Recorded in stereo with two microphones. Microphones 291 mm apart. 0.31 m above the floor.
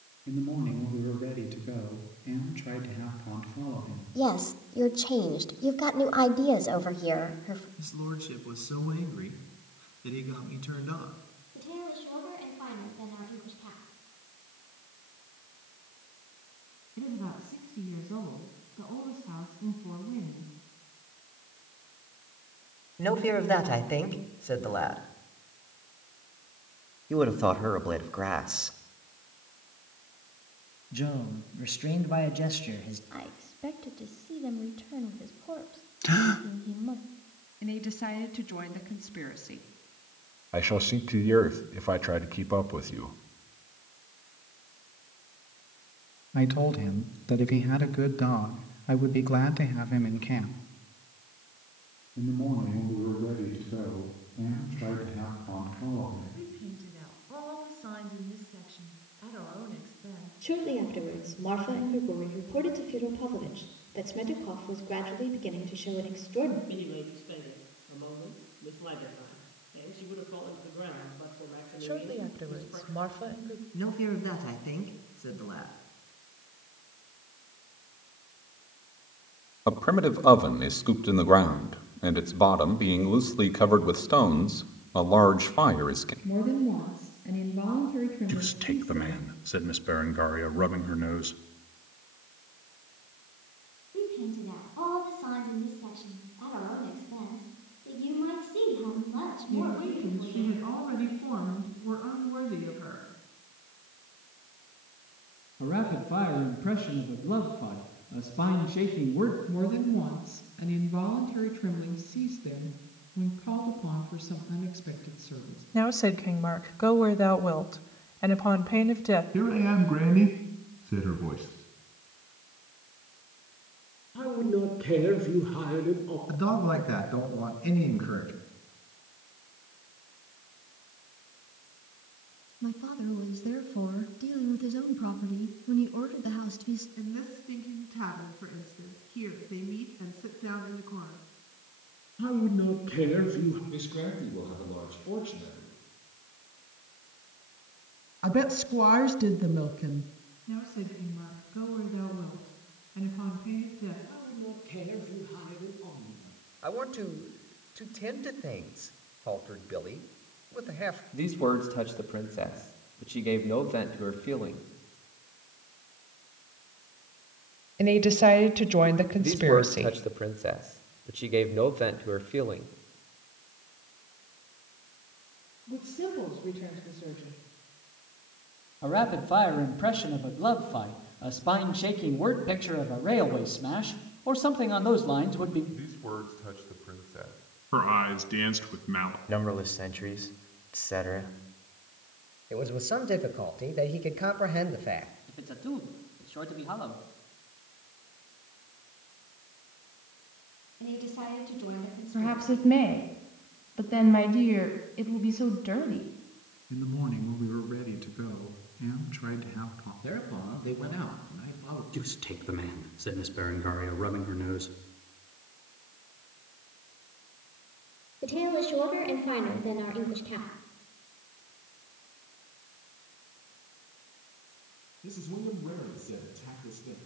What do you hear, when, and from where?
0.3 s a man speaking: 25° left (ahead or behind), 5.5 m
4.2 s a woman speaking: 15° left (ahead or behind), 1.5 m
7.8 s a man speaking: 65° left (ahead or behind), 3.5 m
11.6 s a woman speaking: 80° left, 8 m
17.0 s a woman speaking: 65° left (ahead or behind), 3 m
23.0 s a man speaking: 5° left (ahead or behind), 2.0 m
27.1 s a man speaking: centre (ahead or behind), 1.2 m
30.9 s a man speaking: 30° left (ahead or behind), 1.5 m
33.1 s a woman speaking: centre (ahead or behind), 1.4 m
36.0 s a gasp: 75° left (ahead or behind), 0.8 m
37.6 s a woman speaking: 30° left (ahead or behind), 2 m
40.5 s a man speaking: 10° right (ahead or behind), 0.9 m
46.3 s a man speaking: 35° left (ahead or behind), 1.3 m
52.2 s a man speaking: 20° left (ahead or behind), 7.5 m
56.3 s a woman speaking: 5° right (ahead or behind), 3.5 m
60.4 s a woman speaking: 25° left (ahead or behind), 6.5 m
66.7 s a man speaking: 55° left (ahead or behind), 7 m
71.8 s a woman speaking: 15° right (ahead or behind), 1.6 m
73.7 s a man speaking: 65° left (ahead or behind), 4 m
79.7 s a man speaking: 15° left (ahead or behind), 1.1 m
86.2 s a woman speaking: 30° left (ahead or behind), 4.5 m
88.3 s a man speaking: 40° left (ahead or behind), 1.1 m
93.9 s a woman speaking: 65° left (ahead or behind), 10 m
99.5 s a woman speaking: 60° left (ahead or behind), 3.5 m
105.6 s a man speaking: 30° left (ahead or behind), 2.5 m
109.5 s a woman speaking: 60° left (ahead or behind), 5 m
115.7 s a woman speaking: 10° left (ahead or behind), 1.1 m
119.3 s a man speaking: 5° right (ahead or behind), 2.5 m
124.2 s a man speaking: centre (ahead or behind), 3.5 m
126.3 s a man speaking: 70° left (ahead or behind), 3.5 m
132.6 s a woman speaking: 55° left (ahead or behind), 2 m
137.0 s a woman speaking: 50° left (ahead or behind), 2.5 m
142.2 s a man speaking: 40° left (ahead or behind), 3 m
143.7 s a man speaking: 40° left (ahead or behind), 9 m
148.2 s a woman speaking: 40° right (ahead or behind), 1.3 m
150.5 s a woman speaking: 70° left (ahead or behind), 4 m
154.1 s a man speaking: 75° left (ahead or behind), 6.5 m
156.6 s a man speaking: 5° right (ahead or behind), 1.7 m
161.1 s a man speaking: 25° left (ahead or behind), 1.9 m
167.8 s a woman speaking: 25° right (ahead or behind), 1.2 m
169.2 s a man speaking: 25° right (ahead or behind), 0.9 m
175.7 s a woman speaking: 40° left (ahead or behind), 8 m
178.8 s a man speaking: 20° left (ahead or behind), 1.9 m
185.7 s a man speaking: 5° right (ahead or behind), 2 m
187.7 s a man speaking: 55° left (ahead or behind), 1.9 m
189.3 s a man speaking: 5° left (ahead or behind), 1.5 m
192.5 s a man speaking: 30° right (ahead or behind), 1.3 m
195.3 s a man speaking: 15° left (ahead or behind), 2.5 m
200.8 s a woman speaking: 70° left (ahead or behind), 9 m
202.1 s a woman speaking: 30° left (ahead or behind), 2.0 m
206.7 s a man speaking: 50° left (ahead or behind), 3 m
210.0 s a man speaking: 70° left (ahead or behind), 4.5 m
211.9 s a man speaking: 20° left (ahead or behind), 3 m
218.2 s a woman speaking: 20° left (ahead or behind), 6 m
225.0 s a man speaking: 80° left, 7.5 m